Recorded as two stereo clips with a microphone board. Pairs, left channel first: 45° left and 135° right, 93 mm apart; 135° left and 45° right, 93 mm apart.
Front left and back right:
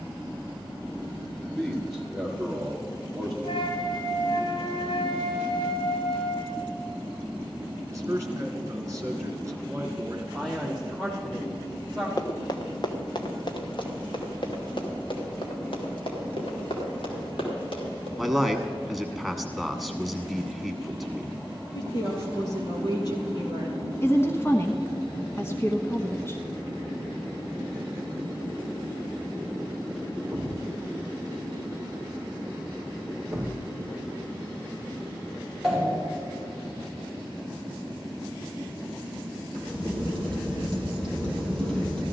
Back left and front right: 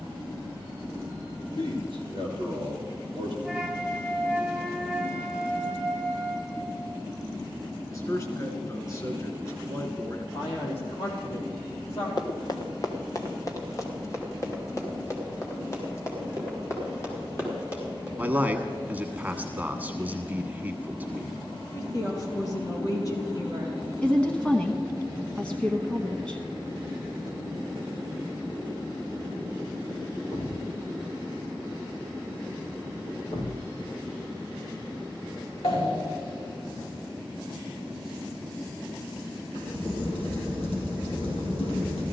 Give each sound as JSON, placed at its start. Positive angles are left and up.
{"t": 1.5, "sound": "a man speaking", "azimuth_deg": 135, "distance_m": 3.0}
{"t": 3.4, "sound": "a flute", "azimuth_deg": 40, "distance_m": 1.8}
{"t": 7.9, "sound": "a man speaking", "azimuth_deg": 175, "distance_m": 2.5}
{"t": 10.3, "sound": "a man speaking", "azimuth_deg": 135, "distance_m": 5.0}
{"t": 12.2, "sound": "running footsteps", "azimuth_deg": 90, "distance_m": 1.2}
{"t": 18.2, "sound": "a man speaking", "azimuth_deg": -50, "distance_m": 1.1}
{"t": 21.8, "sound": "a woman speaking", "azimuth_deg": 85, "distance_m": 3.5}
{"t": 24.0, "sound": "a woman speaking", "azimuth_deg": 65, "distance_m": 1.1}
{"t": 30.3, "sound": "a thud", "azimuth_deg": 165, "distance_m": 3.5}
{"t": 35.6, "sound": "a pop", "azimuth_deg": 140, "distance_m": 5.5}
{"t": 39.5, "sound": "a crack", "azimuth_deg": 125, "distance_m": 4.0}